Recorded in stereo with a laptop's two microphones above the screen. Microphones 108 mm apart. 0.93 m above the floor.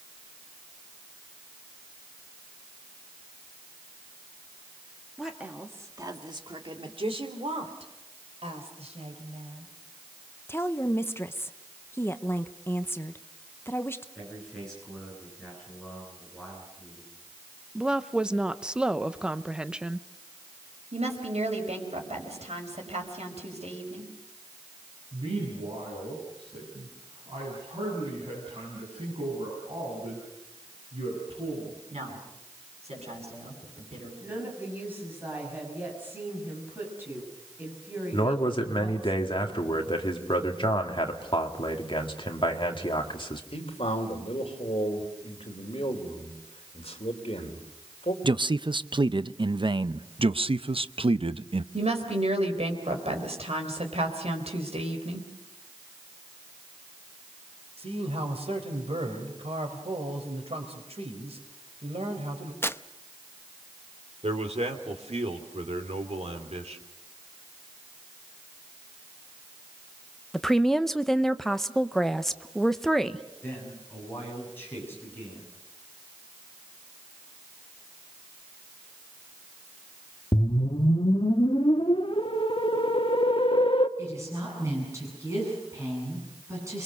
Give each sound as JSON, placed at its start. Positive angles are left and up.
{"t": 5.2, "sound": "a woman speaking", "side_deg": 0, "distance_m": 1.4}
{"t": 10.5, "sound": "a woman speaking", "side_deg": 20, "distance_m": 0.9}
{"t": 14.2, "sound": "a man speaking", "side_deg": 5, "distance_m": 9.0}
{"t": 17.8, "sound": "a woman speaking", "side_deg": -10, "distance_m": 0.8}
{"t": 20.9, "sound": "a woman speaking", "side_deg": -80, "distance_m": 6.0}
{"t": 25.1, "sound": "a man speaking", "side_deg": -50, "distance_m": 7.5}
{"t": 31.9, "sound": "a man speaking", "side_deg": -75, "distance_m": 10.0}
{"t": 34.2, "sound": "a woman speaking", "side_deg": -20, "distance_m": 7.0}
{"t": 38.1, "sound": "a man speaking", "side_deg": 50, "distance_m": 2.0}
{"t": 43.5, "sound": "a man speaking", "side_deg": 60, "distance_m": 3.0}
{"t": 48.2, "sound": "a man speaking", "side_deg": -45, "distance_m": 0.6}
{"t": 50.2, "sound": "a man speaking", "side_deg": -55, "distance_m": 0.6}
{"t": 51.7, "sound": "a woman speaking", "side_deg": -70, "distance_m": 4.0}
{"t": 57.8, "sound": "a man speaking", "side_deg": -65, "distance_m": 4.0}
{"t": 62.6, "sound": "tearing paper", "side_deg": 20, "distance_m": 0.6}
{"t": 64.2, "sound": "a man speaking", "side_deg": -75, "distance_m": 3.0}
{"t": 70.3, "sound": "a woman speaking", "side_deg": 5, "distance_m": 0.6}
{"t": 73.4, "sound": "a man speaking", "side_deg": 20, "distance_m": 8.0}
{"t": 80.3, "sound": "a whoosh", "side_deg": 55, "distance_m": 1.3}
{"t": 84.0, "sound": "a woman speaking", "side_deg": -25, "distance_m": 8.0}